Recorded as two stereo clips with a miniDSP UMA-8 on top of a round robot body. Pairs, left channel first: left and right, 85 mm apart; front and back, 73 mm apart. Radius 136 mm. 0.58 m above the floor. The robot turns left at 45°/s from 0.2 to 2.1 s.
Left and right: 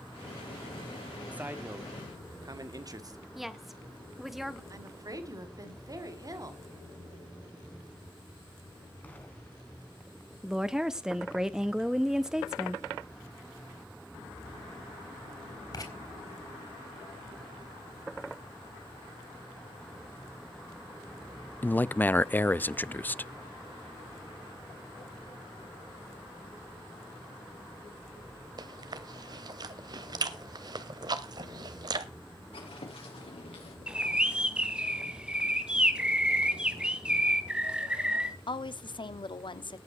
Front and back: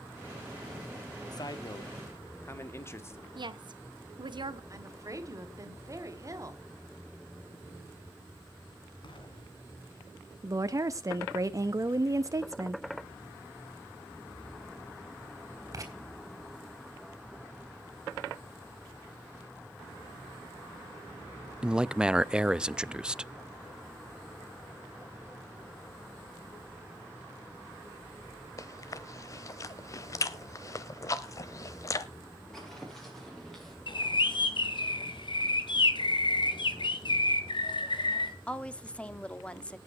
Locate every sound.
1.3 s a man speaking: 15° right, 1.8 m; by 3.2 s 50° right, 1.8 m
3.4 s a woman speaking: 175° right, 1.7 m
4.7 s a woman speaking: 135° right, 3 m
9.0 s an explosion: 20° left, 3 m
10.4 s a woman speaking: 170° right, 1.0 m
15.7 s writing: 135° left, 3.5 m
21.6 s a man speaking: 120° left, 0.6 m
28.6 s chewing: 45° right, 0.6 m
32.5 s footsteps: 85° left, 7.5 m
33.9 s a bird: 10° right, 3 m
38.5 s a woman speaking: 75° left, 1.3 m